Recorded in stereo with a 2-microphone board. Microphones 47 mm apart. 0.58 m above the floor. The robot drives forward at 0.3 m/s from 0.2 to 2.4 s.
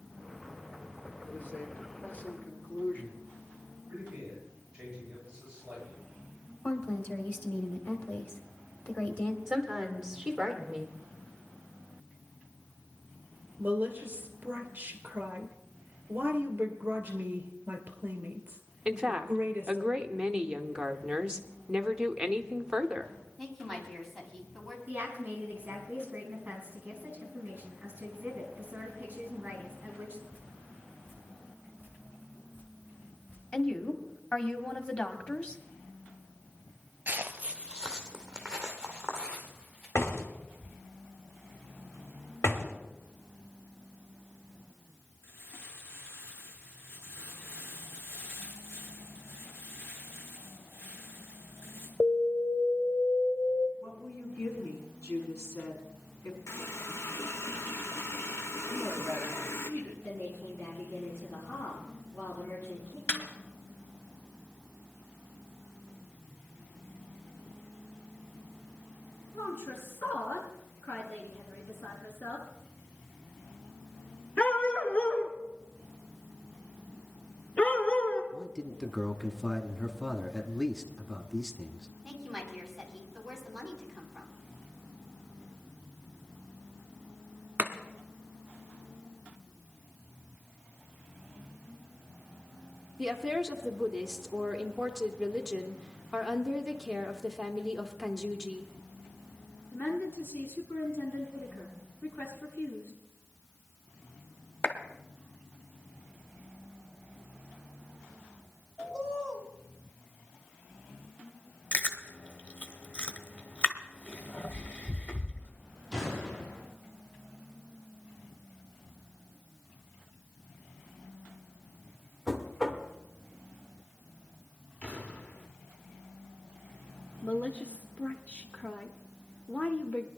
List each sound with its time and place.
1.2 s a man speaking: 40° left (ahead or behind), 1.6 m; by 3.3 s 35° left (ahead or behind), 1.8 m
3.9 s a man speaking: 20° right (ahead or behind), 9 m
6.6 s a woman speaking: 45° left (ahead or behind), 1.9 m
9.5 s a woman speaking: 15° right (ahead or behind), 1.5 m
13.6 s a woman speaking: 45° right (ahead or behind), 2.5 m
18.9 s a woman speaking: 15° right (ahead or behind), 1.0 m
23.4 s a woman speaking: 5° left (ahead or behind), 3.5 m
24.9 s a woman speaking: 40° right (ahead or behind), 4.5 m
30.3 s dripping: 40° left (ahead or behind), 7.5 m
33.5 s a woman speaking: 30° left (ahead or behind), 1.3 m
37.1 s footsteps: 45° right (ahead or behind), 0.7 m; by 39.9 s 10° right (ahead or behind), 4.5 m
40.0 s a door slam: 75° left (ahead or behind), 1.7 m
45.2 s crumpling: 75° left (ahead or behind), 6.5 m
52.0 s an alarm: 55° left (ahead or behind), 1.6 m
53.8 s a woman speaking: 75° left (ahead or behind), 6 m
56.5 s a running tap: 70° left (ahead or behind), 0.9 m
58.7 s a woman speaking: 35° left (ahead or behind), 3.5 m
60.0 s a woman speaking: 40° left (ahead or behind), 4 m
63.1 s a snare drum: 55° left (ahead or behind), 3 m
69.3 s a woman speaking: 50° left (ahead or behind), 6.5 m
74.4 s a dog barking: 40° left (ahead or behind), 2.5 m
78.3 s a man speaking: 5° right (ahead or behind), 1.1 m
82.0 s a woman speaking: 5° right (ahead or behind), 3.5 m
87.6 s chopping: 40° right (ahead or behind), 1.4 m
93.0 s a woman speaking: 10° right (ahead or behind), 1.0 m
99.7 s a woman speaking: 55° left (ahead or behind), 6 m
104.6 s a clap: 40° left (ahead or behind), 1.5 m
108.8 s a bird: 10° left (ahead or behind), 3 m
111.7 s chewing: 40° left (ahead or behind), 1.1 m
115.9 s an explosion: 10° left (ahead or behind), 5.5 m
122.3 s knocking: 5° right (ahead or behind), 1.6 m
124.8 s an explosion: 35° left (ahead or behind), 1.5 m
127.2 s a woman speaking: 35° left (ahead or behind), 0.8 m